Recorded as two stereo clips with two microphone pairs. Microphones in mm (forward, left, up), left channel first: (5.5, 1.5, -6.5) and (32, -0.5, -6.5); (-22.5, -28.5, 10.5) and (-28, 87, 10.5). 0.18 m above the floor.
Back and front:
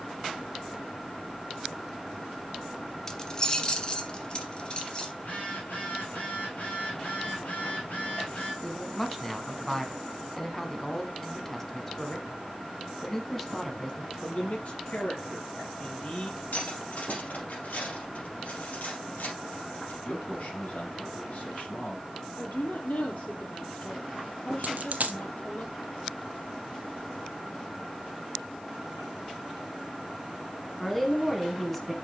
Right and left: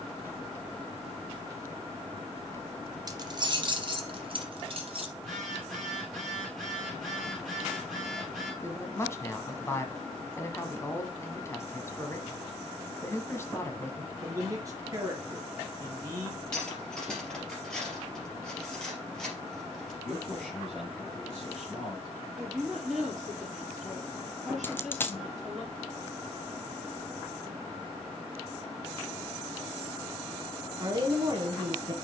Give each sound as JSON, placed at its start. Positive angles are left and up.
{"t": 3.1, "sound": "keys jangling", "azimuth_deg": 120, "distance_m": 0.9}
{"t": 5.2, "sound": "a phone buzzing", "azimuth_deg": -175, "distance_m": 4.5}
{"t": 8.6, "sound": "a man speaking", "azimuth_deg": -125, "distance_m": 1.5}
{"t": 14.2, "sound": "a man speaking", "azimuth_deg": 150, "distance_m": 3.5}
{"t": 16.5, "sound": "cutlery clinking", "azimuth_deg": -170, "distance_m": 3.0}
{"t": 20.0, "sound": "a man speaking", "azimuth_deg": -165, "distance_m": 4.5}
{"t": 22.4, "sound": "a woman speaking", "azimuth_deg": -175, "distance_m": 4.5}
{"t": 24.6, "sound": "a dropped coin", "azimuth_deg": -15, "distance_m": 0.7}
{"t": 30.8, "sound": "a woman speaking", "azimuth_deg": 95, "distance_m": 1.2}